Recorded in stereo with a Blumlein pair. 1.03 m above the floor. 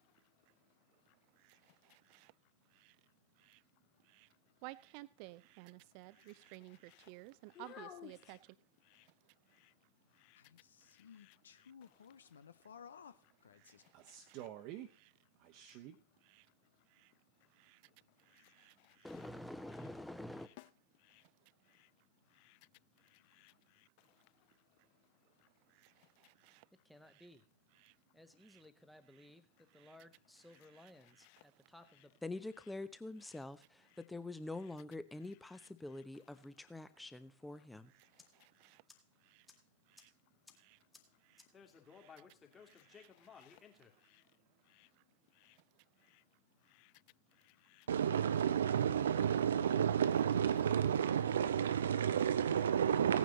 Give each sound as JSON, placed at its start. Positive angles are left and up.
{"t": 4.6, "sound": "a woman speaking", "azimuth_deg": -45, "distance_m": 0.7}
{"t": 7.5, "sound": "a child speaking", "azimuth_deg": 35, "distance_m": 1.0}
{"t": 10.4, "sound": "a man speaking", "azimuth_deg": 65, "distance_m": 0.8}
{"t": 13.9, "sound": "a man speaking", "azimuth_deg": -40, "distance_m": 1.1}
{"t": 19.1, "sound": "boiling", "azimuth_deg": 5, "distance_m": 0.7}
{"t": 20.6, "sound": "a snare drum", "azimuth_deg": 50, "distance_m": 0.6}
{"t": 26.7, "sound": "a man speaking", "azimuth_deg": 0, "distance_m": 1.3}
{"t": 32.2, "sound": "a woman speaking", "azimuth_deg": 5, "distance_m": 0.9}
{"t": 38.2, "sound": "ticking", "azimuth_deg": 10, "distance_m": 2.0}
{"t": 41.5, "sound": "a man speaking", "azimuth_deg": 20, "distance_m": 2.5}
{"t": 47.9, "sound": "boiling", "azimuth_deg": -65, "distance_m": 0.6}